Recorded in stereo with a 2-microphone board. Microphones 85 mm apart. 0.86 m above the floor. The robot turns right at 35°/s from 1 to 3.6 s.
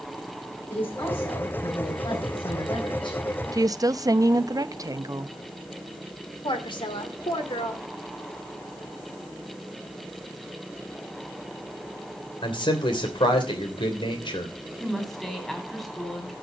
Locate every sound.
0.7 s a woman speaking: 15° left, 6 m; by 3.2 s 95° left, 6 m
3.5 s a woman speaking: 50° right (ahead or behind), 0.6 m; by 5.3 s 45° right (ahead or behind), 0.6 m
6.4 s a woman speaking: 80° left, 2 m
12.4 s a man speaking: 80° left, 2.5 m
14.8 s a woman speaking: 10° left (ahead or behind), 3 m